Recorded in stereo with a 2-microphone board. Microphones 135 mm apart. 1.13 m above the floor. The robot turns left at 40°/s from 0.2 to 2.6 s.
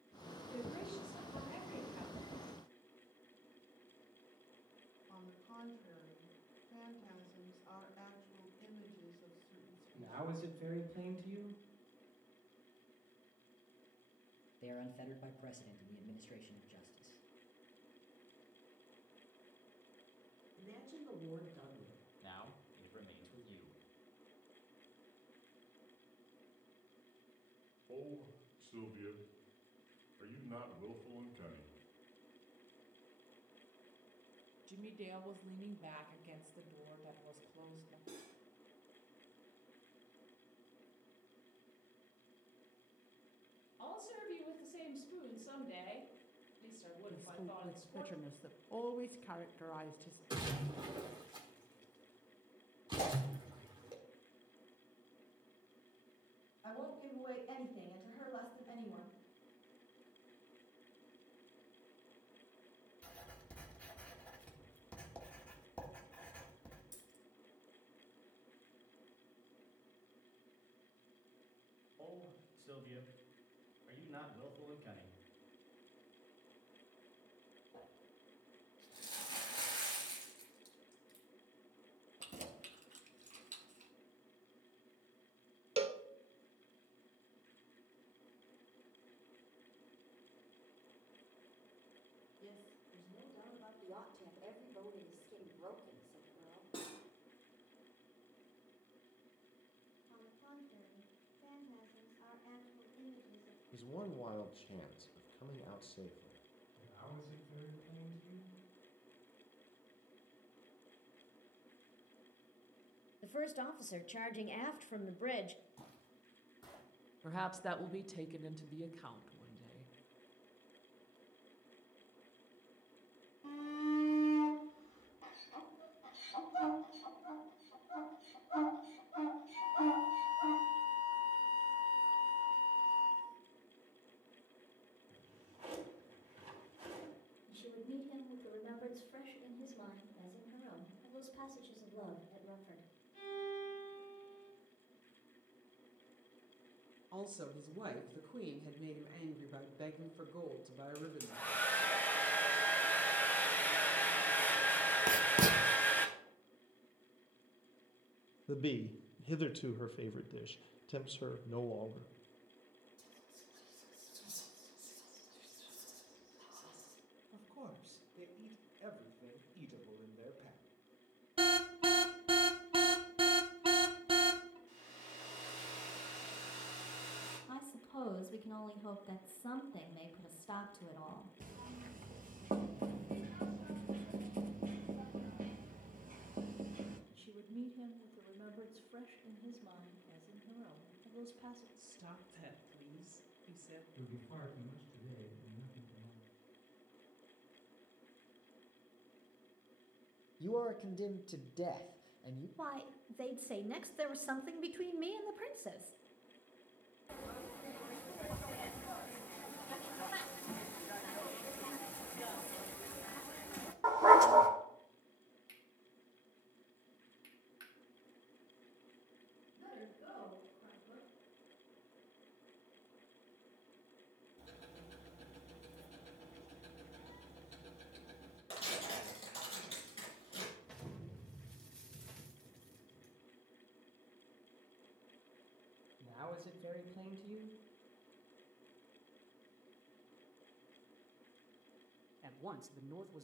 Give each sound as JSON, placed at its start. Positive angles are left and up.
{"t": 0.5, "sound": "a woman speaking", "azimuth_deg": 165, "distance_m": 5.0}
{"t": 5.1, "sound": "a woman speaking", "side_deg": 30, "distance_m": 2.0}
{"t": 9.9, "sound": "a man speaking", "side_deg": -80, "distance_m": 2.0}
{"t": 14.6, "sound": "a man speaking", "side_deg": 70, "distance_m": 0.9}
{"t": 20.6, "sound": "a man speaking", "side_deg": -20, "distance_m": 2.0}
{"t": 22.2, "sound": "a man speaking", "side_deg": 35, "distance_m": 1.1}
{"t": 27.9, "sound": "a man speaking", "side_deg": -40, "distance_m": 1.4}
{"t": 34.7, "sound": "a woman speaking", "side_deg": -70, "distance_m": 1.0}
{"t": 38.1, "sound": "cutlery clinking", "side_deg": -85, "distance_m": 2.0}
{"t": 43.8, "sound": "a woman speaking", "side_deg": 70, "distance_m": 2.0}
{"t": 47.1, "sound": "a woman speaking", "side_deg": 15, "distance_m": 0.5}
{"t": 50.3, "sound": "a splash", "side_deg": -35, "distance_m": 1.4}
{"t": 53.0, "sound": "a pop", "side_deg": 80, "distance_m": 3.5}
{"t": 56.6, "sound": "a woman speaking", "side_deg": 45, "distance_m": 4.5}
{"t": 63.0, "sound": "writing", "side_deg": 10, "distance_m": 1.5}
{"t": 66.9, "sound": "a dropped coin", "side_deg": -30, "distance_m": 1.6}
{"t": 72.0, "sound": "a man speaking", "side_deg": -20, "distance_m": 2.5}
{"t": 77.7, "sound": "crumpling", "side_deg": 35, "distance_m": 3.5}
{"t": 82.2, "sound": "keys jangling", "side_deg": -65, "distance_m": 0.8}
{"t": 85.8, "sound": "a cowbell", "side_deg": -50, "distance_m": 0.5}
{"t": 92.4, "sound": "a woman speaking", "side_deg": 35, "distance_m": 3.5}
{"t": 93.8, "sound": "a woman speaking", "side_deg": -30, "distance_m": 2.5}
{"t": 96.7, "sound": "cutlery clinking", "side_deg": 40, "distance_m": 1.0}
{"t": 100.1, "sound": "a woman speaking", "side_deg": 55, "distance_m": 4.0}
{"t": 103.7, "sound": "a man speaking", "side_deg": 45, "distance_m": 0.5}
{"t": 106.8, "sound": "a man speaking", "side_deg": 70, "distance_m": 5.0}
{"t": 113.2, "sound": "a woman speaking", "side_deg": 65, "distance_m": 0.6}
{"t": 115.8, "sound": "footsteps", "side_deg": 50, "distance_m": 2.5}
{"t": 117.2, "sound": "a woman speaking", "side_deg": 0, "distance_m": 0.6}
{"t": 123.4, "sound": "a shout", "side_deg": 55, "distance_m": 1.8}
{"t": 129.5, "sound": "a flute", "side_deg": 80, "distance_m": 5.0}
{"t": 135.1, "sound": "a drawer", "side_deg": -50, "distance_m": 3.5}
{"t": 137.5, "sound": "a woman speaking", "side_deg": 75, "distance_m": 2.0}
{"t": 143.1, "sound": "a violin", "side_deg": 75, "distance_m": 4.5}
{"t": 147.1, "sound": "a woman speaking", "side_deg": -35, "distance_m": 1.2}
{"t": 150.9, "sound": "a hair dryer", "side_deg": 15, "distance_m": 0.8}
{"t": 155.1, "sound": "writing", "side_deg": -80, "distance_m": 0.6}
{"t": 158.5, "sound": "a man speaking", "side_deg": 45, "distance_m": 0.6}
{"t": 163.0, "sound": "whispering", "side_deg": -45, "distance_m": 3.0}
{"t": 167.3, "sound": "a man speaking", "side_deg": -55, "distance_m": 1.1}
{"t": 171.4, "sound": "an alarm", "side_deg": -40, "distance_m": 0.7}
{"t": 174.7, "sound": "a hair dryer", "side_deg": 55, "distance_m": 3.0}
{"t": 177.5, "sound": "a woman speaking", "side_deg": 40, "distance_m": 0.8}
{"t": 181.4, "sound": "knocking", "side_deg": -85, "distance_m": 0.7}
{"t": 187.1, "sound": "a woman speaking", "side_deg": -45, "distance_m": 1.4}
{"t": 191.8, "sound": "a woman speaking", "side_deg": -85, "distance_m": 0.8}
{"t": 193.9, "sound": "a man speaking", "side_deg": 75, "distance_m": 4.5}
{"t": 200.4, "sound": "a man speaking", "side_deg": 35, "distance_m": 0.6}
{"t": 202.6, "sound": "a woman speaking", "side_deg": -10, "distance_m": 0.8}
{"t": 207.1, "sound": "frying", "side_deg": 15, "distance_m": 0.5}
{"t": 213.8, "sound": "a dog barking", "side_deg": -30, "distance_m": 1.1}
{"t": 215.5, "sound": "cutlery clinking", "side_deg": -30, "distance_m": 1.6}
{"t": 219.6, "sound": "a woman speaking", "side_deg": 75, "distance_m": 4.5}
{"t": 224.4, "sound": "ticking", "side_deg": -55, "distance_m": 1.5}
{"t": 228.5, "sound": "tearing paper", "side_deg": 45, "distance_m": 3.5}
{"t": 230.6, "sound": "an explosion", "side_deg": 5, "distance_m": 1.5}
{"t": 236.0, "sound": "a man speaking", "side_deg": -40, "distance_m": 1.2}
{"t": 242.2, "sound": "a man speaking", "side_deg": -25, "distance_m": 0.6}